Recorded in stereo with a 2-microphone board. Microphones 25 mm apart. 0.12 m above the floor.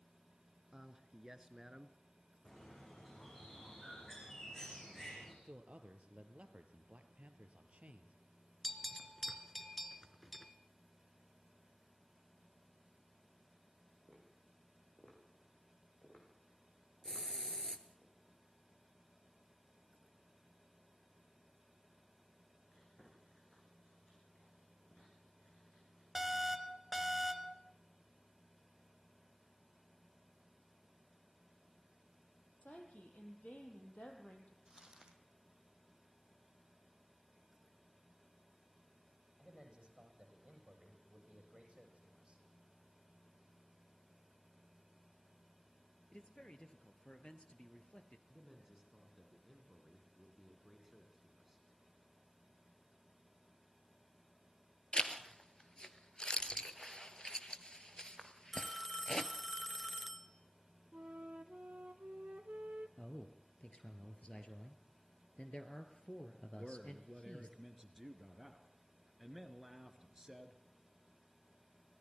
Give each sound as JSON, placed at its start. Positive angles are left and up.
{"t": 0.7, "sound": "a man speaking", "side_deg": -15, "distance_m": 1.6}
{"t": 2.5, "sound": "a bird", "side_deg": 25, "distance_m": 8.0}
{"t": 5.5, "sound": "a man speaking", "side_deg": -60, "distance_m": 2.0}
{"t": 8.6, "sound": "a bell", "side_deg": 0, "distance_m": 1.8}
{"t": 14.1, "sound": "tapping", "side_deg": 45, "distance_m": 8.0}
{"t": 17.0, "sound": "a hiss", "side_deg": 30, "distance_m": 1.6}
{"t": 22.7, "sound": "chewing", "side_deg": 40, "distance_m": 9.0}
{"t": 26.1, "sound": "an alarm", "side_deg": -10, "distance_m": 1.4}
{"t": 32.6, "sound": "a woman speaking", "side_deg": 70, "distance_m": 4.5}
{"t": 34.7, "sound": "crumpling", "side_deg": -35, "distance_m": 2.0}
{"t": 39.4, "sound": "a man speaking", "side_deg": -45, "distance_m": 7.0}
{"t": 46.1, "sound": "a man speaking", "side_deg": 45, "distance_m": 2.0}
{"t": 48.3, "sound": "a man speaking", "side_deg": -15, "distance_m": 6.0}
{"t": 54.9, "sound": "a zipper", "side_deg": 40, "distance_m": 1.2}
{"t": 58.5, "sound": "a phone ringing", "side_deg": 0, "distance_m": 1.1}
{"t": 60.9, "sound": "a flute", "side_deg": -70, "distance_m": 0.8}
{"t": 63.0, "sound": "a man speaking", "side_deg": 50, "distance_m": 2.0}
{"t": 66.5, "sound": "a man speaking", "side_deg": -25, "distance_m": 2.5}